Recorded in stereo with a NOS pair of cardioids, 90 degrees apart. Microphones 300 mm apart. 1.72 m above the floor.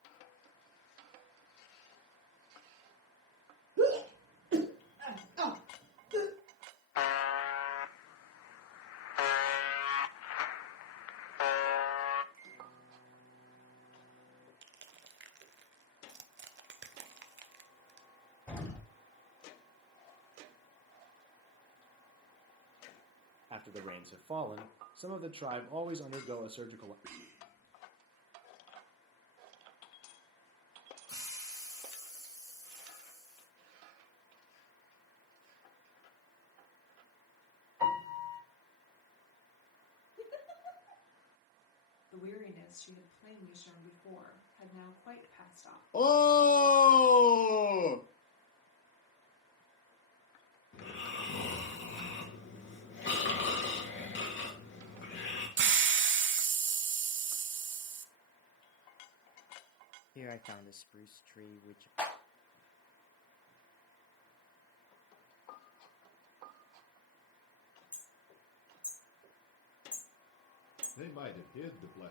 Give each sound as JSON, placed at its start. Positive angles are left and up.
{"t": 3.8, "sound": "a shout", "azimuth_deg": -50, "distance_m": 1.4}
{"t": 7.0, "sound": "a buzzer", "azimuth_deg": 50, "distance_m": 0.5}
{"t": 12.3, "sound": "a microwave", "azimuth_deg": -40, "distance_m": 1.5}
{"t": 14.6, "sound": "crushing", "azimuth_deg": -35, "distance_m": 0.7}
{"t": 18.5, "sound": "an explosion", "azimuth_deg": 5, "distance_m": 4.0}
{"t": 23.5, "sound": "a man speaking", "azimuth_deg": -20, "distance_m": 0.9}
{"t": 27.0, "sound": "whispering", "azimuth_deg": -5, "distance_m": 2.0}
{"t": 31.1, "sound": "a hiss", "azimuth_deg": -10, "distance_m": 2.5}
{"t": 37.8, "sound": "a piano", "azimuth_deg": -10, "distance_m": 2.5}
{"t": 40.2, "sound": "a giggle", "azimuth_deg": 15, "distance_m": 3.5}
{"t": 42.1, "sound": "a woman speaking", "azimuth_deg": 60, "distance_m": 2.5}
{"t": 45.9, "sound": "a shout", "azimuth_deg": 25, "distance_m": 0.8}
{"t": 50.7, "sound": "snoring", "azimuth_deg": 35, "distance_m": 2.5}
{"t": 55.6, "sound": "a hiss", "azimuth_deg": -35, "distance_m": 0.6}
{"t": 60.1, "sound": "a man speaking", "azimuth_deg": 25, "distance_m": 0.5}
{"t": 62.0, "sound": "a clap", "azimuth_deg": 0, "distance_m": 3.5}
{"t": 67.9, "sound": "hammering", "azimuth_deg": 5, "distance_m": 2.0}
{"t": 71.0, "sound": "a man speaking", "azimuth_deg": 60, "distance_m": 0.9}